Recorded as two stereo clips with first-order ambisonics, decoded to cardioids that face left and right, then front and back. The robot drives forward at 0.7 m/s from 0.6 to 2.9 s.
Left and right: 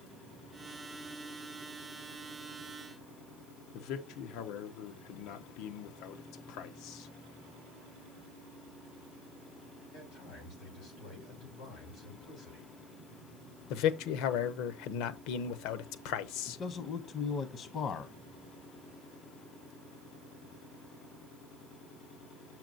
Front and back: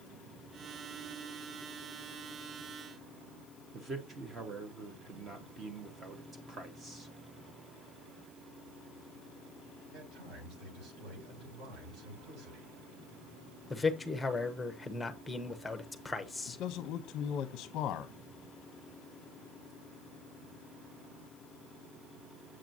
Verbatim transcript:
The victory, however, had not been without its price. At times they display a divine simplicity. The victory, however, had not been without its price. It doesn't look to me like a spar.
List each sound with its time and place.
3.7 s a man speaking: 115° left, 0.9 m
9.9 s a man speaking: 140° left, 6.5 m
13.7 s a man speaking: 80° left, 0.8 m
16.5 s a man speaking: 35° left, 0.7 m